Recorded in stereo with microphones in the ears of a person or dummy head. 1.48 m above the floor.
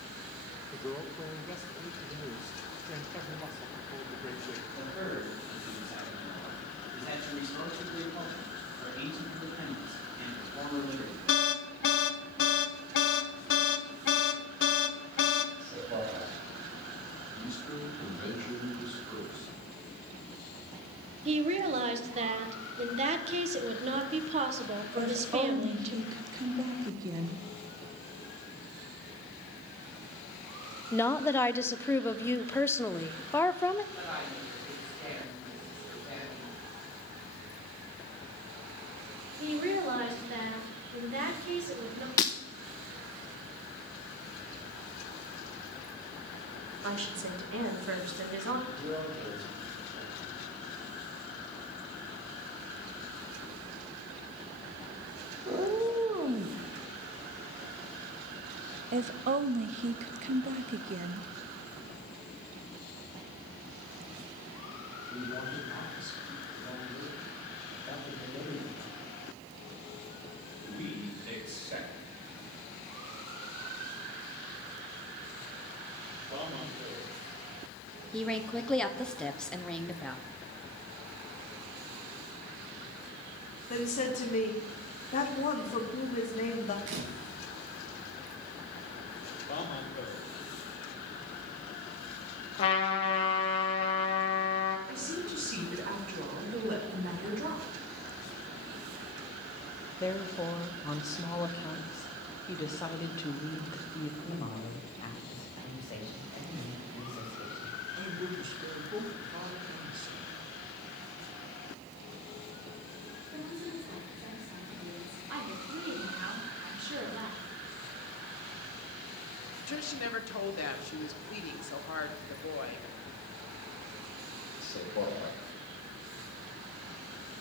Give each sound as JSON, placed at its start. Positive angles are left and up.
{"t": 0.7, "sound": "a man speaking", "side_deg": 5, "distance_m": 1.1}
{"t": 4.8, "sound": "a man speaking", "side_deg": -15, "distance_m": 4.0}
{"t": 11.3, "sound": "an alarm", "side_deg": 70, "distance_m": 1.0}
{"t": 15.6, "sound": "a man speaking", "side_deg": -50, "distance_m": 3.5}
{"t": 17.3, "sound": "a man speaking", "side_deg": 0, "distance_m": 4.5}
{"t": 21.2, "sound": "a woman speaking", "side_deg": -45, "distance_m": 1.2}
{"t": 25.0, "sound": "a woman speaking", "side_deg": -25, "distance_m": 1.1}
{"t": 30.9, "sound": "a woman speaking", "side_deg": 5, "distance_m": 0.5}
{"t": 33.9, "sound": "a woman speaking", "side_deg": 5, "distance_m": 4.0}
{"t": 39.4, "sound": "a woman speaking", "side_deg": -50, "distance_m": 2.0}
{"t": 42.2, "sound": "breaking glass", "side_deg": 15, "distance_m": 0.6}
{"t": 46.8, "sound": "a woman speaking", "side_deg": -70, "distance_m": 1.8}
{"t": 48.7, "sound": "a man speaking", "side_deg": -55, "distance_m": 6.5}
{"t": 55.5, "sound": "a cat meowing", "side_deg": -25, "distance_m": 0.8}
{"t": 58.9, "sound": "a woman speaking", "side_deg": -45, "distance_m": 0.5}
{"t": 65.1, "sound": "a man speaking", "side_deg": -5, "distance_m": 4.5}
{"t": 70.6, "sound": "a man speaking", "side_deg": -45, "distance_m": 6.5}
{"t": 76.3, "sound": "a man speaking", "side_deg": -35, "distance_m": 4.0}
{"t": 78.1, "sound": "a woman speaking", "side_deg": 0, "distance_m": 0.7}
{"t": 83.7, "sound": "a woman speaking", "side_deg": 35, "distance_m": 1.9}
{"t": 86.9, "sound": "a camera shutter", "side_deg": -45, "distance_m": 0.9}
{"t": 89.5, "sound": "a man speaking", "side_deg": 35, "distance_m": 1.8}
{"t": 92.6, "sound": "a trumpet", "side_deg": 25, "distance_m": 1.1}
{"t": 94.9, "sound": "a woman speaking", "side_deg": -55, "distance_m": 3.0}
{"t": 100.0, "sound": "a woman speaking", "side_deg": 15, "distance_m": 0.8}
{"t": 104.2, "sound": "a man speaking", "side_deg": 30, "distance_m": 2.5}
{"t": 108.0, "sound": "a man speaking", "side_deg": -35, "distance_m": 3.0}
{"t": 113.3, "sound": "a woman speaking", "side_deg": -30, "distance_m": 4.5}
{"t": 115.3, "sound": "a woman speaking", "side_deg": -85, "distance_m": 3.0}
{"t": 119.6, "sound": "a woman speaking", "side_deg": 80, "distance_m": 1.3}
{"t": 124.6, "sound": "a man speaking", "side_deg": 75, "distance_m": 1.3}